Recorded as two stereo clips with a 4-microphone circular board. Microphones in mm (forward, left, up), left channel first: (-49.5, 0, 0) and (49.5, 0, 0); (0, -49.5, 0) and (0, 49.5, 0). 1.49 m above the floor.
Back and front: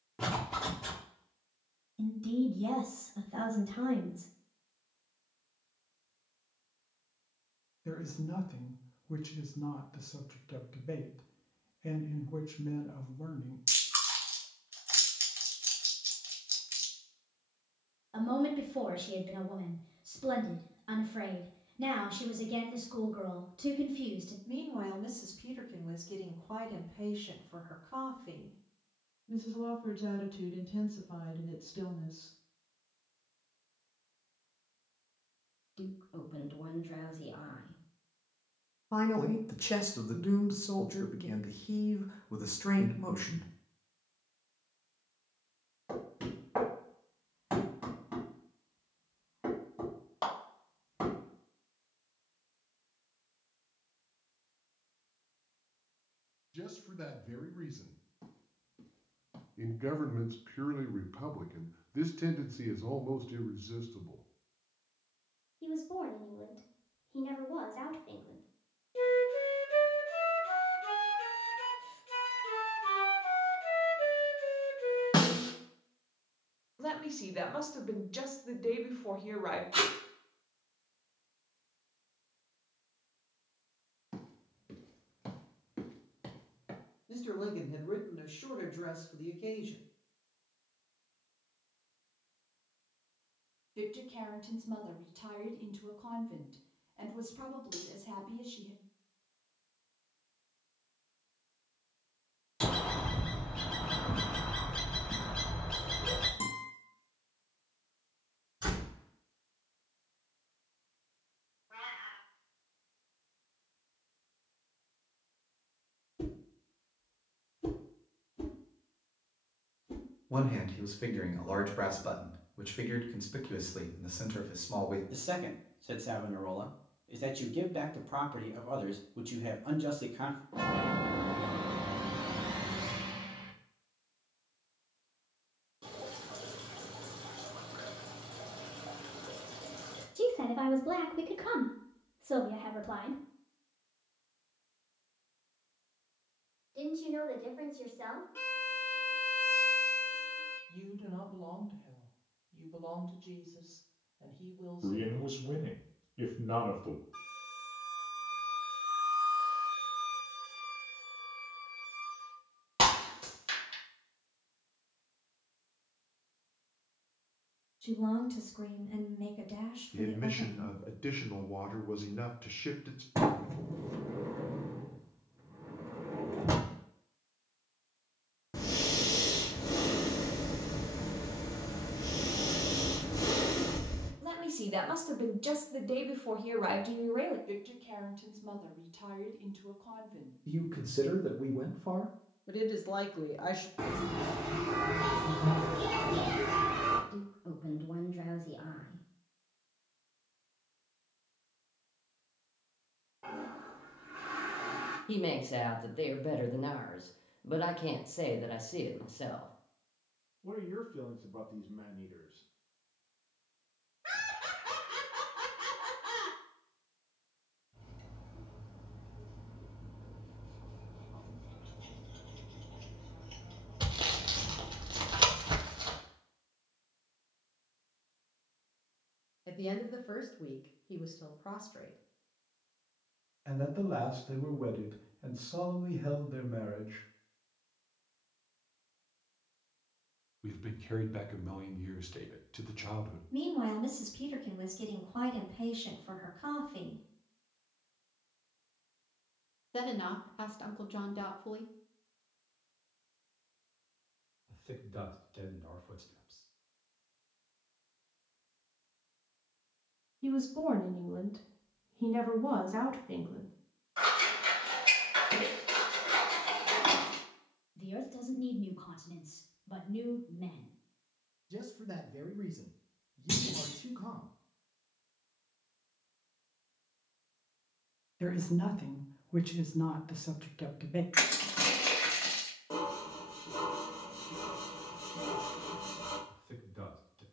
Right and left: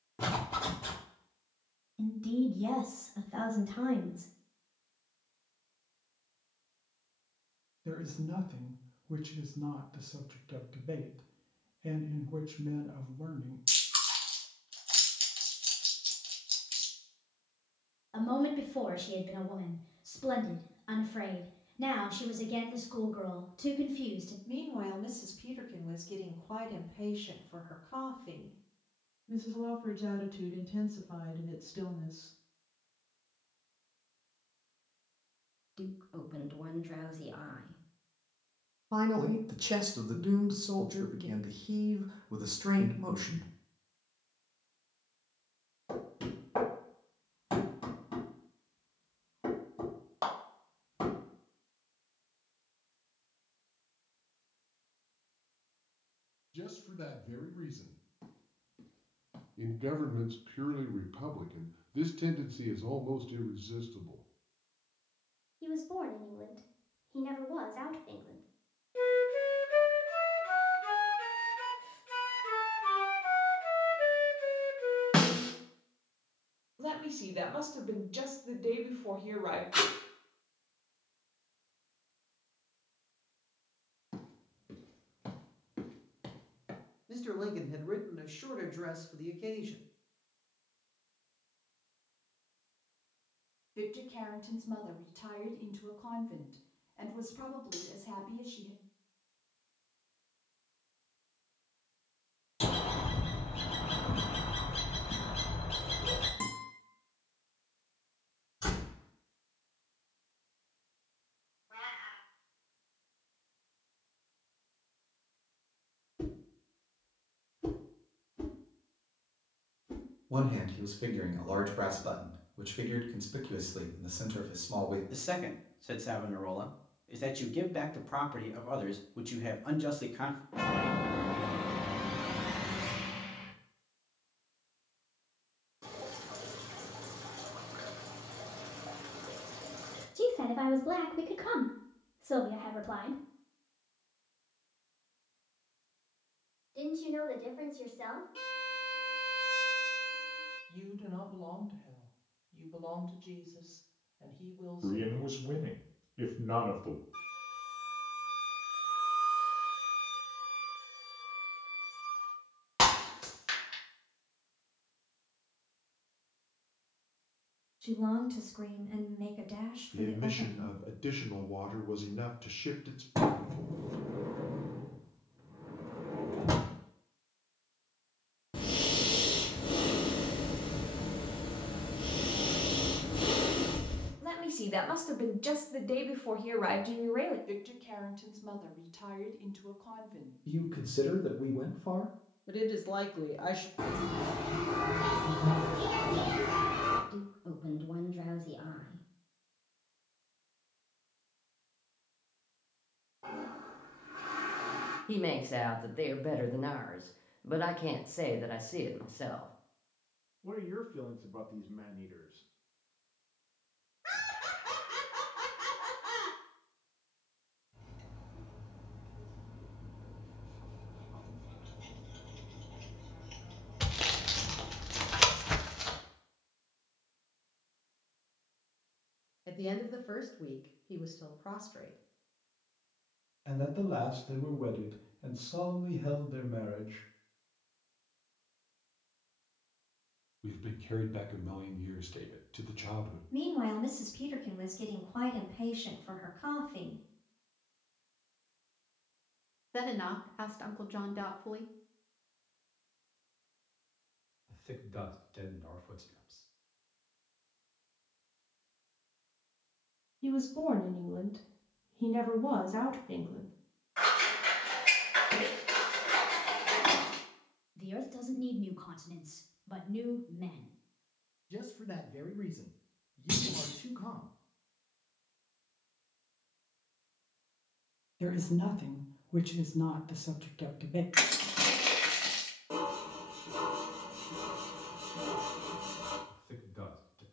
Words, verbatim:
Indeed, yes, a thousand times. There is nothing which is not the subject of debate, and in which men of learning A moment before she had been a woman, splendid, unafraid. Now she was again the schoolgirl, too confused to Meanwhile Missus Peterkin was getting quite impatient for her coffee. Missus Lawford's attitude intensified in its stillness. Duke opened one drowsy eye. Finally, the chest of the doomed soldier began to heave with a strained motion. Just for that very reason. In governments purely Republican, this tendency is almost irresistible. He was born in England. He never was out of England. Let me see, that must have been just the day before he arrived. Mister Lincoln had written a short address for the occasion. Victor Carrington's mother retired into a convent and was probably as happy as she had. One hand he was figuring a large brass button, which figured conspicuously in the center of his small waist. The second, said Savonarola, is that you give back the property of others which you have unjustly confiscated. She said if I was black, we could come, Sylvia had replied. Didn't you know the difference yourself? You do not belong to hell. You belong to Jesus, and he will save you. Brian was winning, if none of the... She longed to scream and make a dash for the, the admission opening. Of additional water was enough to shift its... Let me see, that must have been just the day before he arrived in Euralia. Victor Carrington's mother retired into a convent. Do you consider that we went far? But it is likely I should... Duke opened one drowsy eye. He makes out that they are better than ours, but I can't say that I see it myself. What are your feelings about these man-eaters? At the end of the first week, he was still prostrate. And at the last they were wedded, and solemnly held their marriage. We've been carried back a million years, David, to the childhood. Meanwhile, Missus Peterkin was getting quite impatient for her coffee. That enough? Asked Uncle John doubtfully. A thick dust deadened our footsteps. He was born in England. He never was out of England. The earth doesn't need new continents, but new men. Just for that very reason, you are too calm. There is nothing which is not the subject of debate. A thick dust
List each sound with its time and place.
0.2 s a zipper: 100° right, 1.1 m
2.0 s a woman speaking: 10° left, 1.2 m
7.8 s a man speaking: 125° left, 0.6 m
13.7 s chewing: 65° left, 0.8 m
18.1 s a woman speaking: 35° right, 1.3 m
24.4 s a woman speaking: 60° right, 1.7 m
29.3 s a woman speaking: 160° right, 1.2 m
35.8 s a woman speaking: straight behind, 0.8 m
38.9 s a man speaking: 125° left, 0.6 m
45.9 s knocking: 70° right, 1.5 m
50.2 s a clap: 140° left, 1.1 m
56.5 s a man speaking: 85° right, 0.6 m
58.2 s footsteps: 5° left, 1.7 m; by 59.5 s 40° right, 1.6 m
59.6 s a man speaking: 65° left, 0.5 m
65.6 s a woman speaking: 170° right, 1.0 m
69.0 s a flute: 165° right, 0.5 m
75.1 s a snare drum: 170° right, 0.7 m
76.8 s a woman speaking: 95° left, 0.9 m
79.7 s tape being pulled: 10° left, 0.8 m
84.1 s footsteps: 80° right, 1.7 m; by 86.8 s 140° left, 1.5 m
87.1 s a man speaking: straight behind, 0.9 m
93.8 s a woman speaking: 20° right, 1.4 m
97.7 s cutlery clinking: 150° left, 1.1 m
102.6 s a bird: 95° right, 0.6 m
106.4 s a guitar: 165° right, 0.6 m
108.6 s a door slam: 45° right, 1.8 m
111.7 s a cat meowing: 65° right, 1.6 m
116.2 s a whoosh: 165° right, 1.0 m
120.3 s a man speaking: 105° left, 1.0 m
125.1 s a man speaking: 5° right, 0.7 m
130.5 s a chime: straight ahead, 0.7 m
135.8 s dripping: 30° left, 0.8 m
140.2 s a woman speaking: 30° right, 1.4 m
146.8 s a woman speaking: 45° right, 1.7 m
148.3 s a violin: 115° right, 0.7 m
150.7 s a woman speaking: 5° right, 1.7 m
154.8 s a man speaking: 15° left, 1.1 m
157.1 s a flute: 95° right, 1.1 m
162.8 s breaking glass: 5° left, 1.3 m
167.8 s a woman speaking: 170° left, 1.1 m
169.9 s a man speaking: 105° right, 0.7 m
173.2 s a sliding door: 50° left, 0.6 m
178.5 s breathing: 125° right, 0.6 m
184.2 s a woman speaking: 15° right, 0.7 m
187.5 s a woman speaking: straight ahead, 0.9 m
190.5 s a man speaking: 55° right, 0.6 m
192.5 s a woman speaking: 135° right, 0.5 m
193.8 s a bell: 75° right, 1.5 m
197.1 s a woman speaking: 120° right, 0.7 m
203.2 s a toilet flushing: 75° left, 1.0 m
205.1 s a woman speaking: 160° right, 0.6 m
210.4 s a man speaking: 20° left, 1.2 m
214.0 s laughter: 35° right, 1.5 m
217.7 s cutlery clinking: 5° right, 2.0 m
223.8 s sawing: 5° left, 0.5 m
229.5 s a woman speaking: 140° right, 0.6 m
233.4 s a man speaking: 70° right, 1.3 m
240.4 s a man speaking: 95° right, 0.7 m
243.3 s a woman speaking: 25° right, 1.7 m
249.7 s a woman speaking: 160° right, 0.6 m
254.5 s a man speaking: 5° right, 1.5 m
260.2 s a woman speaking: 70° right, 1.4 m
264.0 s scissors: 15° right, 2.0 m
267.8 s a woman speaking: straight behind, 0.7 m
271.5 s a man speaking: 25° right, 0.5 m
273.3 s a clunk: 170° left, 0.9 m
278.2 s a man speaking: 100° right, 0.6 m
281.1 s crushing: straight behind, 1.3 m
282.7 s dishes clattering: 140° left, 0.9 m
286.3 s a man speaking: 20° right, 1.6 m